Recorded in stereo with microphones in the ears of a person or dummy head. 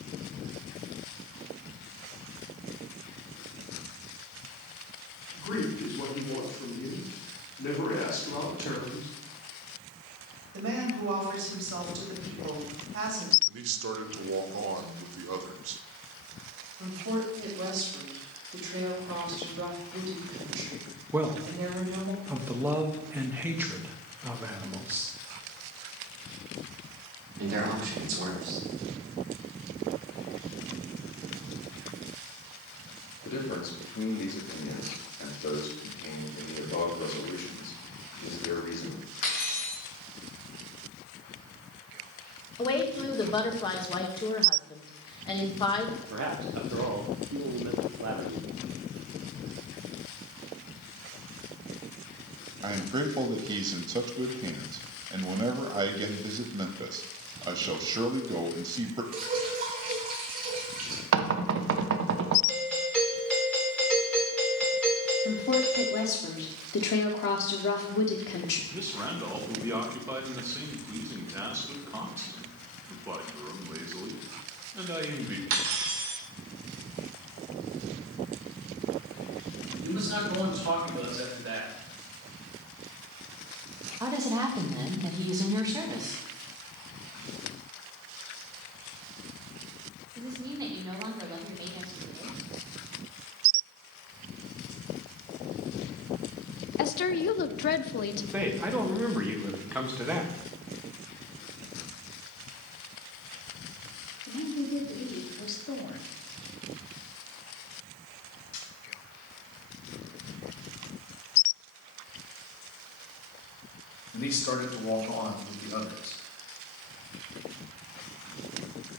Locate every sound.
5.3 s a man speaking: 65° left (ahead or behind), 2.5 m
10.5 s a woman speaking: 75° right (ahead or behind), 3 m
13.4 s a man speaking: 80° right, 0.8 m
16.8 s a woman speaking: 70° right (ahead or behind), 3 m
21.1 s a man speaking: 10° right (ahead or behind), 0.7 m
27.4 s a man speaking: 60° right (ahead or behind), 2 m
33.2 s a man speaking: 70° left (ahead or behind), 3 m
39.2 s cutlery clinking: 45° left (ahead or behind), 1.4 m
42.6 s a woman speaking: 30° left (ahead or behind), 1.0 m
46.0 s a man speaking: 80° right, 0.7 m
52.6 s a man speaking: 30° right (ahead or behind), 0.6 m
59.1 s dripping: 45° right (ahead or behind), 1.3 m
61.1 s knocking: 70° right (ahead or behind), 0.6 m
62.5 s a doorbell: 5° left (ahead or behind), 1.7 m
65.2 s a woman speaking: 70° left (ahead or behind), 0.9 m
68.7 s a man speaking: 10° right (ahead or behind), 1.2 m
75.5 s cutlery clinking: 60° right (ahead or behind), 2 m
79.8 s a man speaking: 75° right (ahead or behind), 3.5 m
84.0 s a woman speaking: 20° right (ahead or behind), 1.1 m
90.2 s a woman speaking: 20° right (ahead or behind), 1.5 m
96.8 s a woman speaking: 55° left (ahead or behind), 0.5 m
98.3 s a man speaking: 10° right (ahead or behind), 1.1 m
104.3 s a woman speaking: 80° left, 1.7 m
108.5 s a camera shutter: 75° left (ahead or behind), 4 m
114.1 s a man speaking: 55° left (ahead or behind), 1.5 m